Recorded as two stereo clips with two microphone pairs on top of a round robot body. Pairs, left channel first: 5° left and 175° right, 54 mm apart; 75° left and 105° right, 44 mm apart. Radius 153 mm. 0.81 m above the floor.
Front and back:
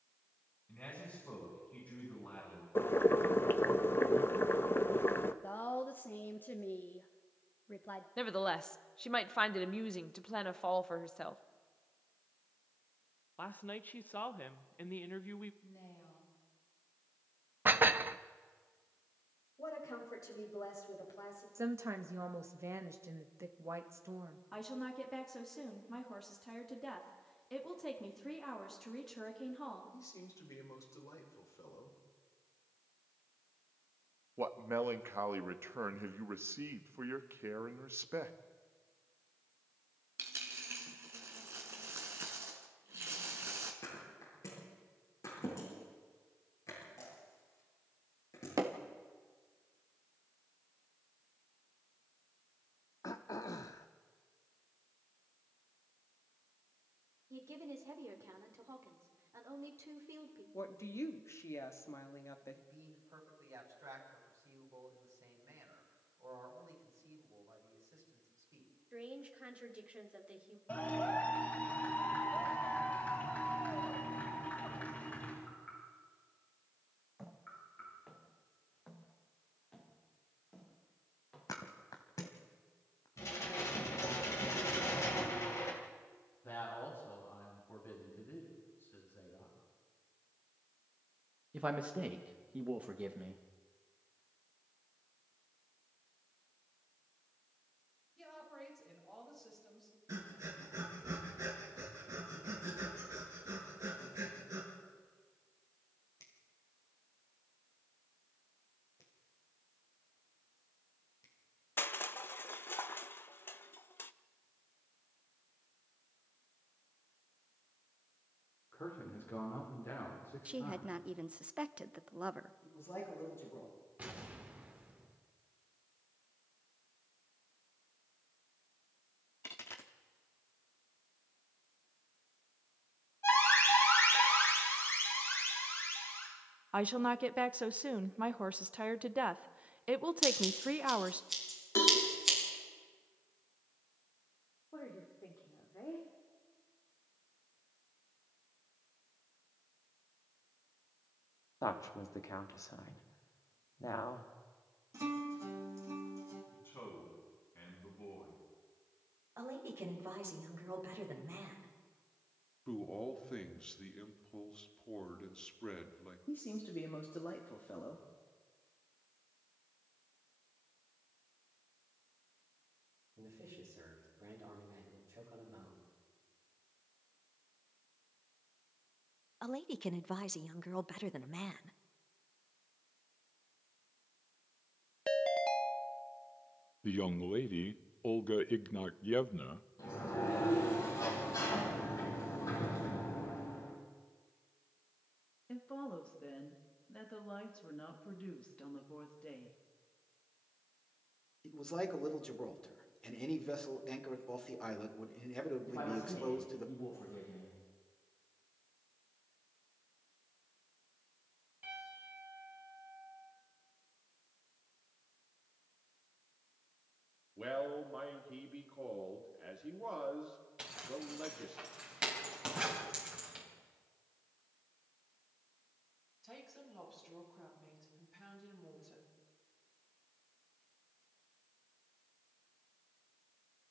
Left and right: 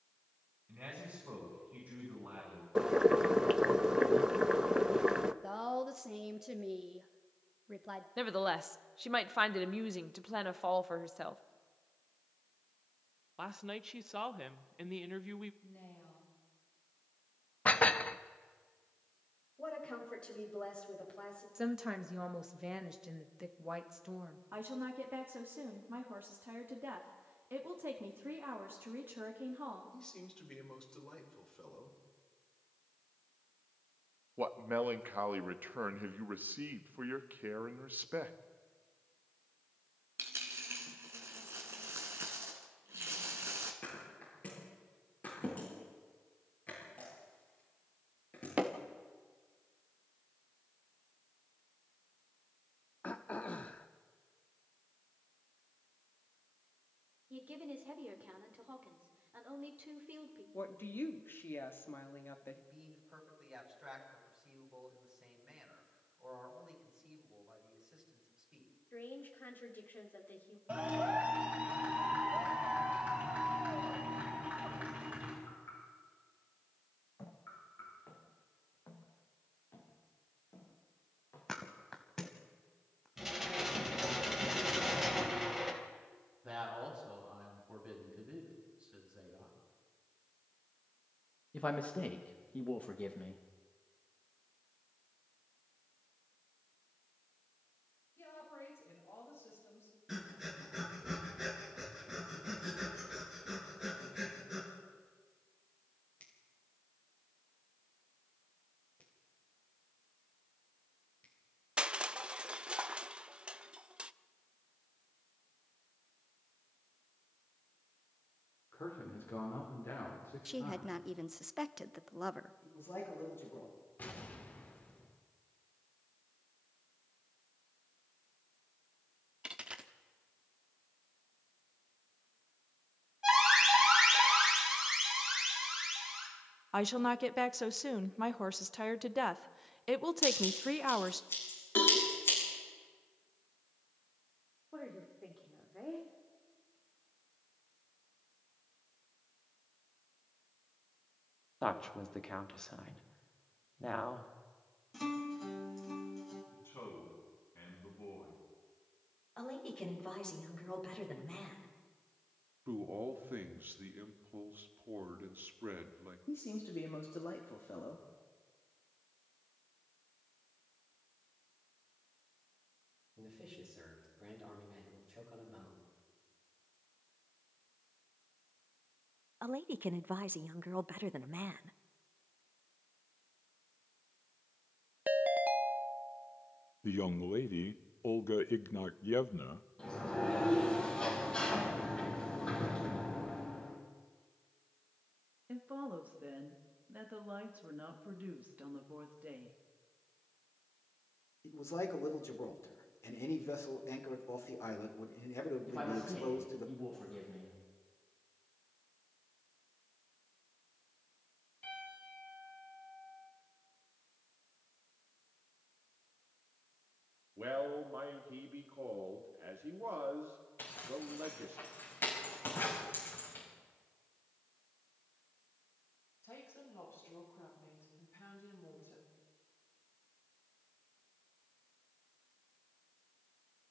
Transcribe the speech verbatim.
And as he spoke, he drew the ladle across his chest. "It's all the same to me," replied. Nevertheless, she might find it amusing to plan a fall for herself. Last night she saw him, in the interview we... Nail. What a comfort to be blessed with a placid... Sometimes you almost vanished in the thick white storm. I shall not get back so soon. My horse is tired to death. It will take me three hours to reach Hurricane Hall. He seems to be a most delightful fellow. What melancholy return have you received for your care and respect? He had given his heavier cannon to Hawkins, and only two field pieces. "What do you?" she asked, smiling up at him. Beings perfectly abstract are perceivable in the same manner, or are only conceivable by the assistance of speech. Strange contradictions of the human... "That also I am forbidden to do," said Zadok. "If I mistake, he will forgive me." He operates in all the systems... Curtain has gone up and down six She times. Had not even suspected that the lover... It was like a little Gibraltar. I shall not get back so soon. My horse is tired to death. It will take me three hours. What are you thinking of, eh? Such was the countersign. Now... Toad and the Boy. A lady can advise a young girl better than a man. Through all things the impulse poured and spread like... He seems to be a most delightful fellow. When the fish is served, the Grand Army Man will choke on a bone. A lady can advise a young girl better than a man. The young lady, Olga Ignatyevna, It follows, then, that the lights were not produced on the fourth day. It was like a little Gibraltar, and any vessel anchored off the islet would inevitably be exposed to the... He will forgive me. Well might he be called, as he was, the legislator. Take some lobster or crab meat and pound in a mortar.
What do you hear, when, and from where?
0.7 s a man speaking: 55° right, 8.5 m
2.8 s boiling: 35° right, 0.9 m
5.4 s a woman speaking: 35° right, 1.3 m
8.2 s a woman speaking: 65° right, 0.9 m
13.4 s a woman speaking: 40° right, 1.1 m
15.6 s a woman speaking: 30° left, 6 m
17.6 s dishes clattering: 135° left, 0.8 m
19.6 s a woman speaking: 10° left, 5 m
21.6 s a woman speaking: 175° right, 1.4 m
24.5 s a woman speaking: 80° right, 2.5 m
29.9 s a man speaking: straight ahead, 4.5 m
34.4 s a man speaking: 140° right, 1.2 m
40.2 s a dropped coin: 130° right, 1.8 m
43.8 s a thud: 20° left, 9.5 m
48.6 s hammering: 160° right, 1.8 m
53.0 s throat clearing: 20° left, 0.7 m
57.3 s a woman speaking: 150° right, 3 m
60.5 s a woman speaking: 40° left, 1.7 m
62.7 s a man speaking: 175° right, 5.5 m
68.9 s a woman speaking: 125° left, 2.5 m
70.7 s a clap: 50° right, 9.5 m
75.5 s knocking: 75° left, 9 m
77.2 s footsteps: 100° left, 1.9 m; by 81.4 s 85° left, 8 m
81.5 s a thud: straight ahead, 1.6 m
83.2 s dishes clattering: 20° right, 3.5 m
86.4 s a man speaking: 40° right, 6 m
91.5 s a man speaking: 135° left, 1.5 m
98.2 s a woman speaking: 95° left, 5 m
100.1 s breathing: 175° left, 6.5 m
106.2 s a finger snap: 20° left, 4 m
111.8 s crushing: 40° right, 0.5 m
118.7 s a man speaking: 50° left, 3.5 m
120.5 s a woman speaking: 160° right, 1.0 m
122.6 s a man speaking: 45° left, 9 m
124.0 s an explosion: 125° left, 3 m
129.4 s a dropped coin: 35° right, 0.8 m
133.2 s an alarm: 30° right, 7.5 m
136.7 s a woman speaking: 170° right, 0.9 m
140.2 s scissors: 105° left, 9 m
141.8 s a cowbell: 40° left, 4.5 m
144.7 s a woman speaking: 15° right, 2.5 m
151.6 s a woman speaking: straight ahead, 1.5 m
154.9 s a guitar: 165° left, 4.5 m
156.5 s a man speaking: 50° left, 9 m
159.4 s a woman speaking: 150° left, 4.5 m
162.7 s a man speaking: 70° right, 1.9 m
166.3 s a man speaking: 60° left, 2 m
173.2 s a man speaking: straight behind, 6 m
179.4 s a woman speaking: 80° right, 0.6 m
185.1 s a ringtone: 70° right, 0.6 m
186.8 s a man speaking: 70° left, 0.7 m
189.8 s a sliding door: 5° left, 6.5 m
195.5 s a woman speaking: 60° right, 2 m
201.4 s a man speaking: 85° left, 2.5 m
205.7 s a man speaking: 5° right, 7.5 m
211.6 s a piano: 135° left, 8 m
217.4 s a man speaking: 100° right, 2.5 m
220.6 s a zipper: 115° left, 6 m
226.2 s a woman speaking: 100° left, 7 m